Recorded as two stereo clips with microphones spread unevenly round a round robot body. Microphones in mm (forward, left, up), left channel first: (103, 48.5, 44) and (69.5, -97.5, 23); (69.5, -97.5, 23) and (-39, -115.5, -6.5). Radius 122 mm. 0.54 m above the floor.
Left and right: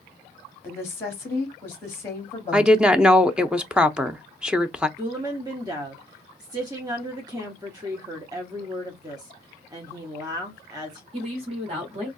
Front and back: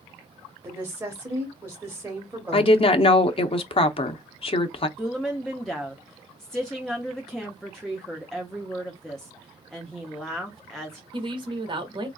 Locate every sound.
0.6 s a woman speaking: 155° left, 1.4 m
2.5 s a woman speaking: 25° right, 0.9 m
5.0 s a woman speaking: 100° right, 0.9 m
11.1 s a woman speaking: 150° right, 1.4 m